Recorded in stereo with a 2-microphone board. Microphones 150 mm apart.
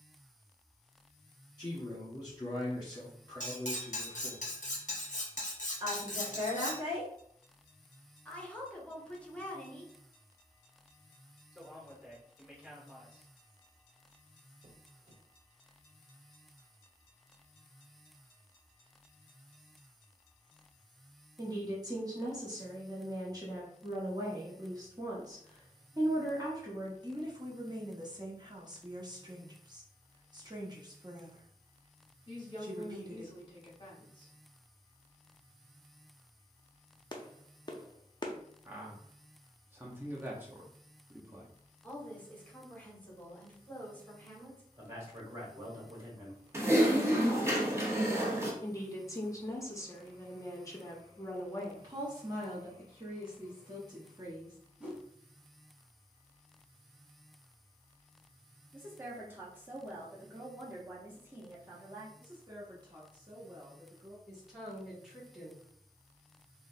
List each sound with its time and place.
1.6 s a man speaking: 30° left (ahead or behind), 1.0 m
3.4 s cutlery clinking: 55° left (ahead or behind), 0.7 m
5.8 s a woman speaking: 25° right (ahead or behind), 1.6 m
8.2 s a woman speaking: 10° left (ahead or behind), 0.8 m
11.5 s a man speaking: 5° right (ahead or behind), 1.8 m
14.6 s a squeak: 45° right (ahead or behind), 0.8 m
21.4 s a woman speaking: 25° right (ahead or behind), 0.9 m
27.0 s a woman speaking: 30° right (ahead or behind), 0.8 m
32.3 s a woman speaking: 35° left (ahead or behind), 1.1 m
37.1 s a clap: 30° left (ahead or behind), 0.5 m
38.6 s a man speaking: 15° right (ahead or behind), 0.6 m
41.8 s a woman speaking: 10° left (ahead or behind), 1.4 m
44.8 s a man speaking: 20° right (ahead or behind), 1.7 m
46.5 s typing on a keyboard: 20° right (ahead or behind), 0.9 m
48.6 s a woman speaking: 20° left (ahead or behind), 0.6 m
51.8 s a woman speaking: 25° right (ahead or behind), 0.8 m
54.8 s a whoosh: 10° right (ahead or behind), 0.9 m
58.7 s a woman speaking: 15° right (ahead or behind), 0.7 m
62.2 s a woman speaking: 30° right (ahead or behind), 0.9 m
64.3 s a woman speaking: centre (ahead or behind), 1.2 m